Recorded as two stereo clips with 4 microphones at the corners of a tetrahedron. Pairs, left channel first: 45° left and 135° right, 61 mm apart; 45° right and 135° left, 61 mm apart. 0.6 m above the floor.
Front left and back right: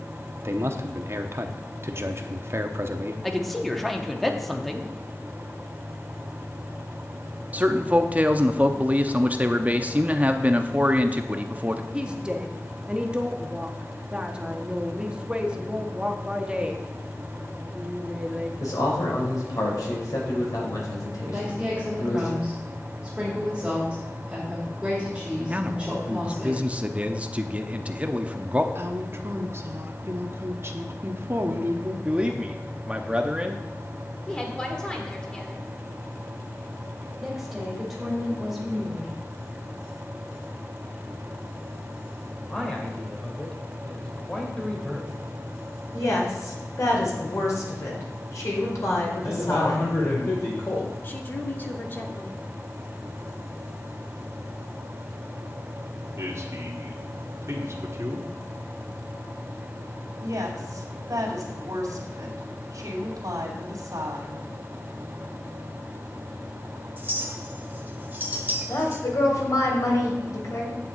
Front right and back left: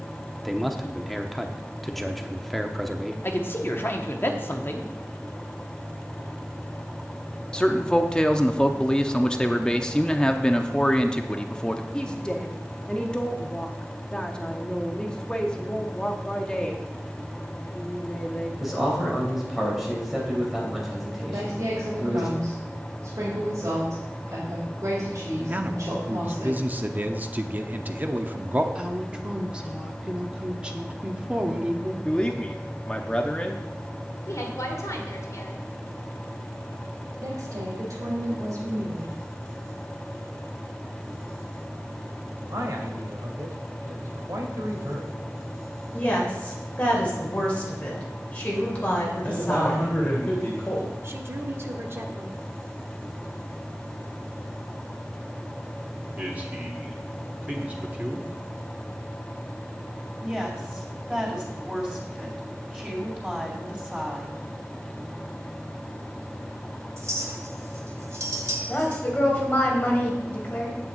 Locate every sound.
0.3 s a man speaking: 130° right, 0.8 m
3.2 s a man speaking: 45° right, 0.9 m
7.5 s a man speaking: 105° right, 0.6 m
11.9 s a woman speaking: 95° right, 1.0 m
18.6 s a man speaking: 50° left, 3 m
21.3 s a woman speaking: 145° left, 3 m
25.5 s a man speaking: 170° left, 0.7 m
28.8 s a woman speaking: 160° right, 0.9 m
32.0 s a man speaking: 90° right, 0.7 m
34.3 s a woman speaking: 30° right, 1.9 m
37.2 s a woman speaking: 140° left, 3 m
42.4 s a man speaking: 125° left, 2.0 m
45.9 s a woman speaking: 20° left, 3 m
49.2 s a man speaking: 10° left, 2 m
51.0 s a woman speaking: 100° left, 1.1 m
56.2 s a man speaking: 165° right, 1.5 m
60.2 s a woman speaking: 155° right, 2.5 m
67.0 s a clink: 165° left, 1.1 m
68.7 s a woman speaking: 20° left, 2.5 m